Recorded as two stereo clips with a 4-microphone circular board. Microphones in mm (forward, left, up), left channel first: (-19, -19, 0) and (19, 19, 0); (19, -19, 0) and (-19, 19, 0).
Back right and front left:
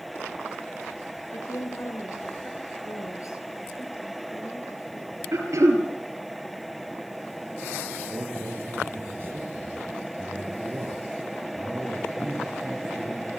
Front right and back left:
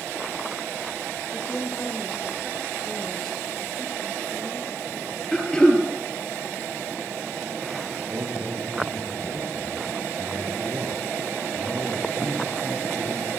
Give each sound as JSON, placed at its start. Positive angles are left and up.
{"t": 1.3, "sound": "a woman speaking", "azimuth_deg": -130, "distance_m": 7.5}
{"t": 5.3, "sound": "throat clearing", "azimuth_deg": 35, "distance_m": 6.0}
{"t": 8.0, "sound": "a man speaking", "azimuth_deg": 95, "distance_m": 8.0}